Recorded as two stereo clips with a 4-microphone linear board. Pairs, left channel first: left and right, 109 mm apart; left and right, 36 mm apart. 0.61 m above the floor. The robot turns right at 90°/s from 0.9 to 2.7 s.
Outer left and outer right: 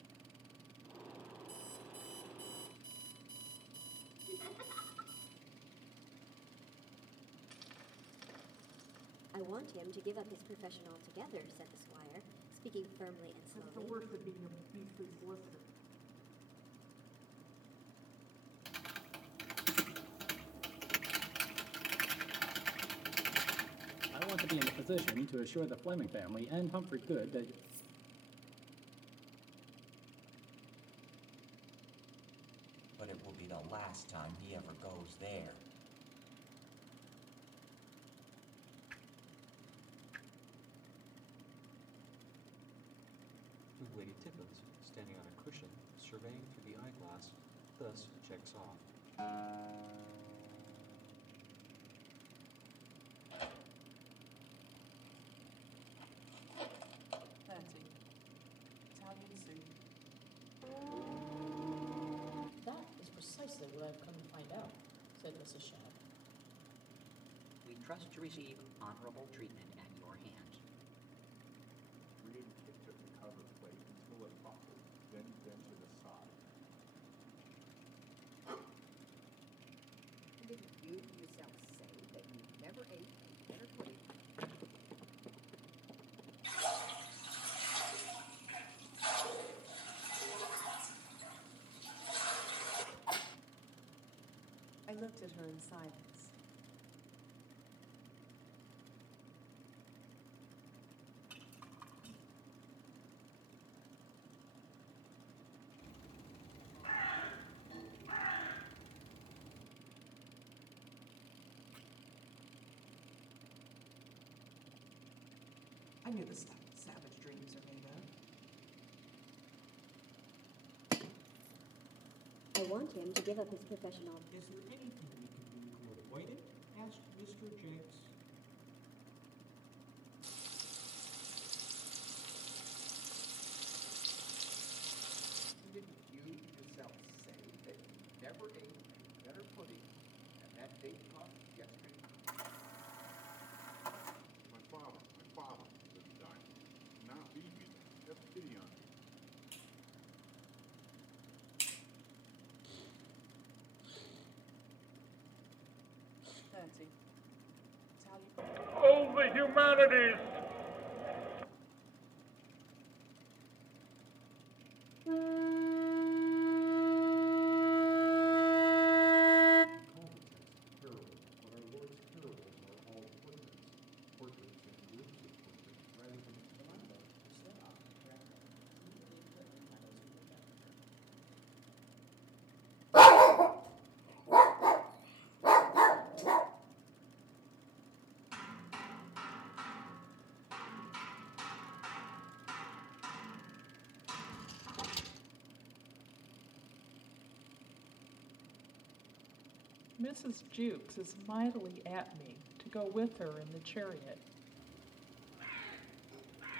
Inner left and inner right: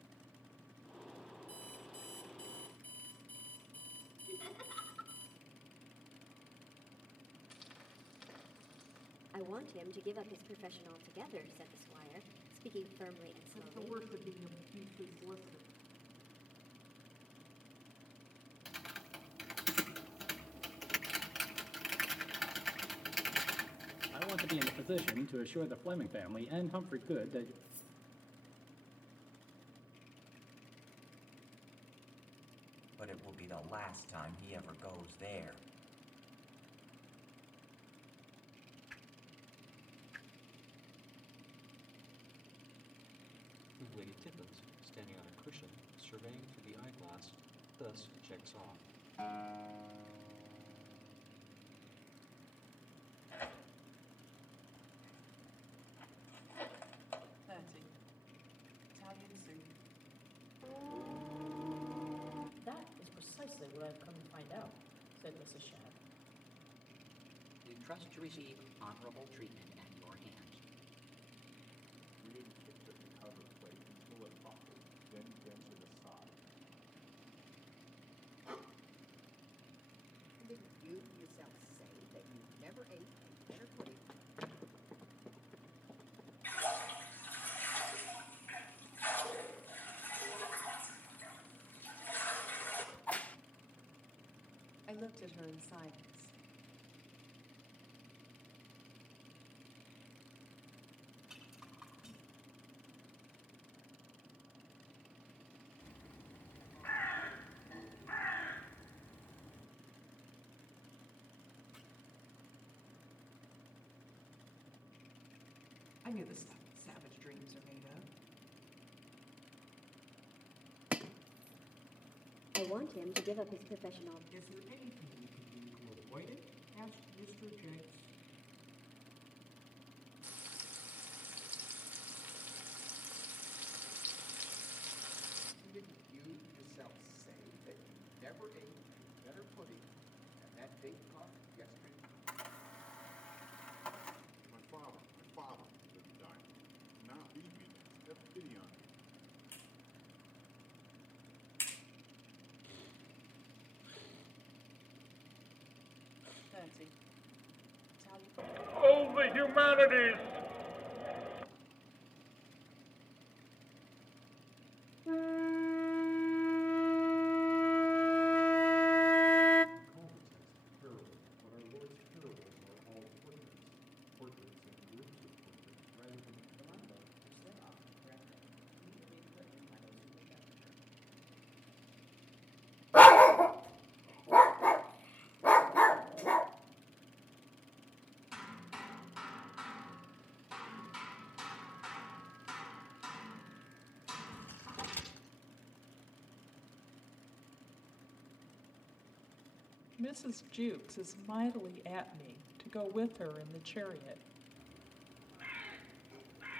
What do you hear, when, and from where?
1.5 s an alarm clock: 65° right, 5.5 m; by 5.3 s 45° left, 5.5 m
4.3 s laughter: 15° left (ahead or behind), 9 m
7.5 s frying: 5° left (ahead or behind), 8 m
9.3 s a woman speaking: 45° right (ahead or behind), 1.3 m
13.5 s a woman speaking: 20° right (ahead or behind), 3.5 m
18.6 s typing on a keyboard: centre (ahead or behind), 1.6 m
24.1 s a man speaking: 30° right (ahead or behind), 0.6 m
27.6 s cutlery clinking: 40° right (ahead or behind), 1.8 m
33.0 s a man speaking: 75° left (ahead or behind), 2.5 m
38.9 s a whoosh: 10° right (ahead or behind), 0.7 m
43.8 s a man speaking: 30° right (ahead or behind), 1.8 m
49.2 s a guitar: 40° left (ahead or behind), 3 m
53.3 s tearing paper: 85° left, 2 m
57.5 s a woman speaking: 45° right (ahead or behind), 3 m
60.6 s singing: 10° left (ahead or behind), 1.0 m
62.6 s a woman speaking: 55° left (ahead or behind), 3.5 m
67.6 s a man speaking: 5° right (ahead or behind), 2 m
72.2 s a man speaking: centre (ahead or behind), 6.5 m
78.5 s breathing: 25° right (ahead or behind), 3 m
80.4 s a man speaking: 35° right (ahead or behind), 1.1 m
83.5 s running footsteps: 20° left (ahead or behind), 0.8 m
86.4 s a splash: 65° left (ahead or behind), 5 m
92.9 s a crack: 45° left (ahead or behind), 0.6 m
94.9 s a woman speaking: 25° left (ahead or behind), 1.3 m
101.3 s a rattle: 15° right (ahead or behind), 8 m
105.8 s a bird: 80° left, 4 m
111.7 s chopping: 10° right (ahead or behind), 9.5 m
116.0 s a woman speaking: 30° left (ahead or behind), 5 m
120.9 s chopping: 35° right (ahead or behind), 1.2 m
122.5 s a woman speaking: 50° left (ahead or behind), 1.1 m
124.3 s a man speaking: 80° left, 4.5 m
130.2 s frying: 60° right (ahead or behind), 0.9 m
135.6 s a man speaking: 15° left (ahead or behind), 4.5 m
142.0 s a camera shutter: 30° left (ahead or behind), 3 m
144.5 s a man speaking: 10° left (ahead or behind), 2.5 m
149.5 s a clap: 80° left, 8 m
152.6 s a squeak: 55° left (ahead or behind), 7 m
156.5 s a woman speaking: 35° left (ahead or behind), 0.9 m
158.4 s a shout: 25° right (ahead or behind), 0.9 m
165.1 s a flute: 50° left (ahead or behind), 0.7 m
169.8 s a man speaking: 15° left (ahead or behind), 4.5 m
176.6 s a man speaking: 45° left (ahead or behind), 9 m
182.9 s a dog barking: 45° left (ahead or behind), 0.7 m
188.3 s hammering: 10° right (ahead or behind), 5.5 m
194.3 s scissors: 75° left (ahead or behind), 4 m
200.0 s a woman speaking: 15° left (ahead or behind), 0.9 m
204.6 s a bird: 45° right (ahead or behind), 1.6 m